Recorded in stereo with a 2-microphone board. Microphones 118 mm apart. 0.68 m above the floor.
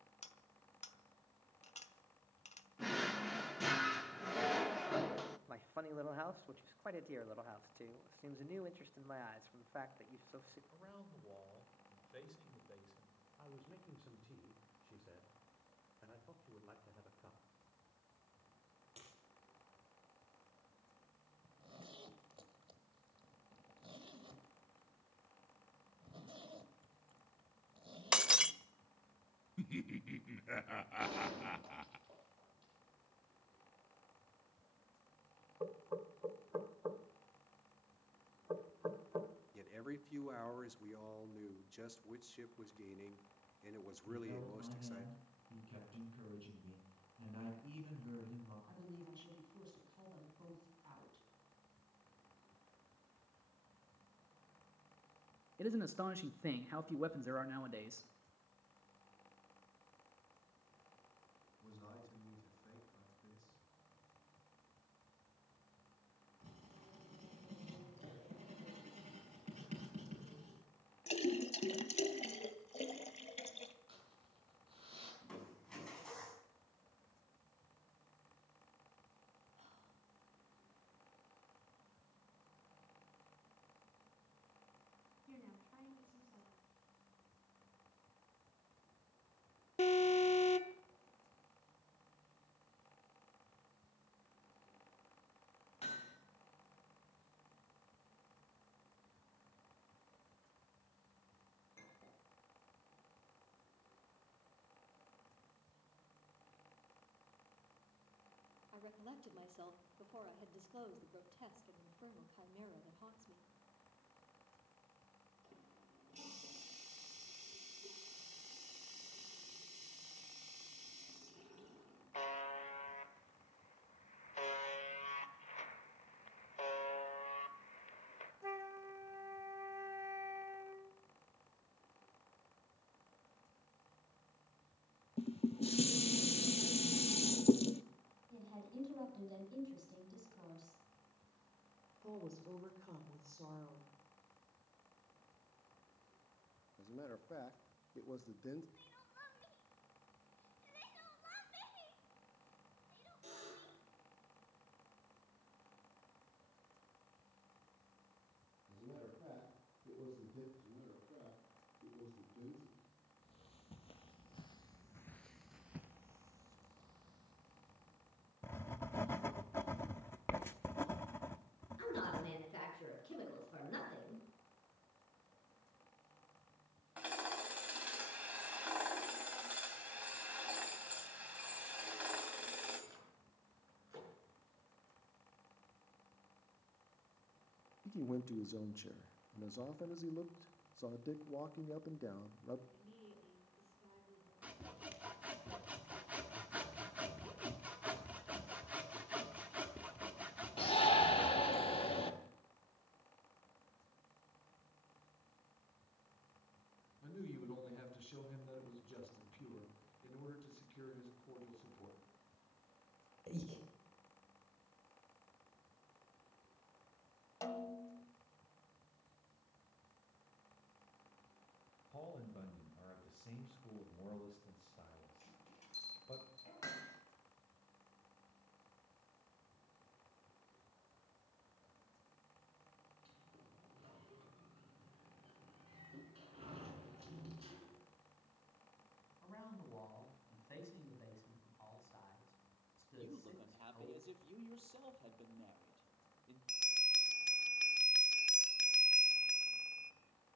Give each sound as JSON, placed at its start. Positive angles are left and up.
{"t": 0.2, "sound": "cutlery clinking", "side_deg": 70, "distance_m": 1.1}
{"t": 2.8, "sound": "a drawer", "side_deg": 0, "distance_m": 0.6}
{"t": 5.5, "sound": "a man speaking", "side_deg": -20, "distance_m": 1.0}
{"t": 10.7, "sound": "a man speaking", "side_deg": -5, "distance_m": 3.0}
{"t": 13.4, "sound": "a man speaking", "side_deg": -5, "distance_m": 2.0}
{"t": 19.0, "sound": "a dropped coin", "side_deg": -70, "distance_m": 7.5}
{"t": 21.4, "sound": "a zipper", "side_deg": -50, "distance_m": 1.3}
{"t": 28.1, "sound": "breaking glass", "side_deg": -10, "distance_m": 0.6}
{"t": 29.6, "sound": "laughter", "side_deg": 5, "distance_m": 0.8}
{"t": 31.0, "sound": "a gunshot", "side_deg": -45, "distance_m": 9.0}
{"t": 35.6, "sound": "knocking", "side_deg": -30, "distance_m": 1.4}
{"t": 39.5, "sound": "a man speaking", "side_deg": 0, "distance_m": 1.1}
{"t": 44.1, "sound": "a man speaking", "side_deg": -55, "distance_m": 8.0}
{"t": 48.7, "sound": "a woman speaking", "side_deg": -40, "distance_m": 6.0}
{"t": 55.6, "sound": "a man speaking", "side_deg": -25, "distance_m": 0.8}
{"t": 61.6, "sound": "a man speaking", "side_deg": 35, "distance_m": 6.0}
{"t": 66.4, "sound": "writing", "side_deg": -85, "distance_m": 8.5}
{"t": 71.1, "sound": "a splash", "side_deg": 70, "distance_m": 1.3}
{"t": 73.9, "sound": "crumpling", "side_deg": -50, "distance_m": 8.0}
{"t": 75.2, "sound": "crushing", "side_deg": 5, "distance_m": 7.0}
{"t": 79.6, "sound": "whispering", "side_deg": -75, "distance_m": 4.0}
{"t": 85.3, "sound": "a woman speaking", "side_deg": -15, "distance_m": 8.0}
{"t": 89.8, "sound": "an alarm", "side_deg": 70, "distance_m": 0.8}
{"t": 95.8, "sound": "hammering", "side_deg": 65, "distance_m": 3.5}
{"t": 101.8, "sound": "a clink", "side_deg": 20, "distance_m": 7.5}
{"t": 108.7, "sound": "a woman speaking", "side_deg": -60, "distance_m": 1.9}
{"t": 115.4, "sound": "a running tap", "side_deg": -90, "distance_m": 9.0}
{"t": 122.1, "sound": "a buzzer", "side_deg": 85, "distance_m": 1.3}
{"t": 128.4, "sound": "a flute", "side_deg": -30, "distance_m": 1.0}
{"t": 135.2, "sound": "dishes clattering", "side_deg": 60, "distance_m": 0.6}
{"t": 138.3, "sound": "a woman speaking", "side_deg": -35, "distance_m": 5.5}
{"t": 142.0, "sound": "a woman speaking", "side_deg": -30, "distance_m": 2.5}
{"t": 146.8, "sound": "a man speaking", "side_deg": 25, "distance_m": 0.8}
{"t": 148.8, "sound": "crying", "side_deg": 15, "distance_m": 1.5}
{"t": 153.2, "sound": "a buzzer", "side_deg": -85, "distance_m": 8.0}
{"t": 158.7, "sound": "a man speaking", "side_deg": -40, "distance_m": 5.5}
{"t": 160.5, "sound": "a man speaking", "side_deg": -85, "distance_m": 9.0}
{"t": 163.2, "sound": "footsteps", "side_deg": 60, "distance_m": 1.5}
{"t": 168.4, "sound": "writing", "side_deg": 20, "distance_m": 1.0}
{"t": 171.8, "sound": "a woman speaking", "side_deg": 40, "distance_m": 8.5}
{"t": 177.0, "sound": "hammering", "side_deg": -10, "distance_m": 3.0}
{"t": 182.9, "sound": "a microwave", "side_deg": -30, "distance_m": 8.0}
{"t": 187.8, "sound": "a man speaking", "side_deg": 20, "distance_m": 1.1}
{"t": 192.7, "sound": "a woman speaking", "side_deg": -65, "distance_m": 9.0}
{"t": 194.4, "sound": "sawing", "side_deg": -15, "distance_m": 1.8}
{"t": 200.6, "sound": "a shout", "side_deg": 55, "distance_m": 1.8}
{"t": 207.0, "sound": "a man speaking", "side_deg": 60, "distance_m": 5.0}
{"t": 213.3, "sound": "breathing", "side_deg": -65, "distance_m": 3.0}
{"t": 217.4, "sound": "a snare drum", "side_deg": 30, "distance_m": 1.2}
{"t": 221.9, "sound": "a man speaking", "side_deg": 50, "distance_m": 3.0}
{"t": 225.2, "sound": "a bell", "side_deg": 75, "distance_m": 4.5}
{"t": 226.6, "sound": "hammering", "side_deg": 25, "distance_m": 3.0}
{"t": 233.1, "sound": "a sliding door", "side_deg": -60, "distance_m": 4.0}
{"t": 239.2, "sound": "a man speaking", "side_deg": 20, "distance_m": 4.5}
{"t": 243.0, "sound": "a man speaking", "side_deg": -60, "distance_m": 1.5}
{"t": 246.5, "sound": "a bell", "side_deg": -5, "distance_m": 1.1}